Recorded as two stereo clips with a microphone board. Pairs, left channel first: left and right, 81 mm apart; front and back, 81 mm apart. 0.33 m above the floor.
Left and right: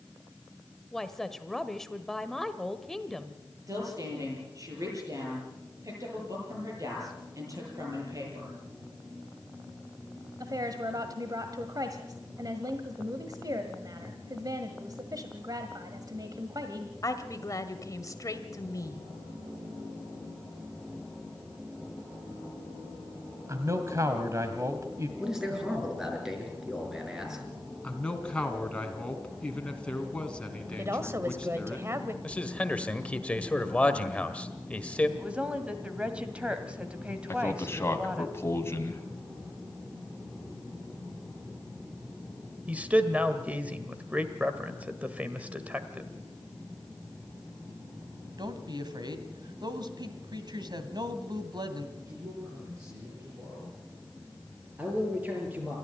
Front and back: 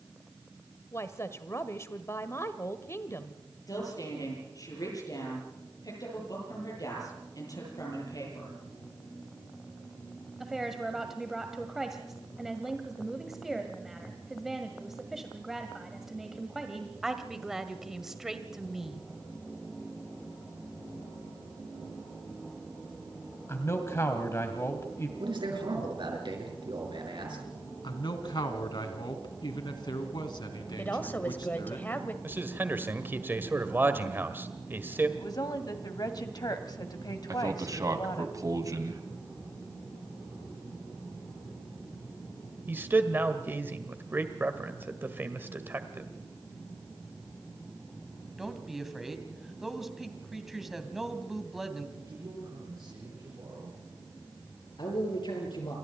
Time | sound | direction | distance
0.9 | a woman speaking | 10° left | 1.2 m
3.7 | a woman speaking | 45° right | 9.5 m
10.4 | a woman speaking | 95° right | 1.5 m
17.0 | a woman speaking | 100° left | 1.8 m
23.5 | a man speaking | 50° right | 1.6 m
25.2 | a man speaking | 175° right | 5.5 m
27.8 | a man speaking | 15° left | 2.5 m
30.8 | a woman speaking | 55° right | 1.7 m
32.2 | a man speaking | 150° left | 1.6 m
35.2 | a woman speaking | 15° right | 1.7 m
37.3 | a man speaking | 145° left | 2 m
42.7 | a man speaking | 145° right | 1.7 m
48.4 | a woman speaking | 95° right | 2 m
52.0 | a man speaking | 140° right | 7 m
54.8 | a man speaking | 20° right | 6 m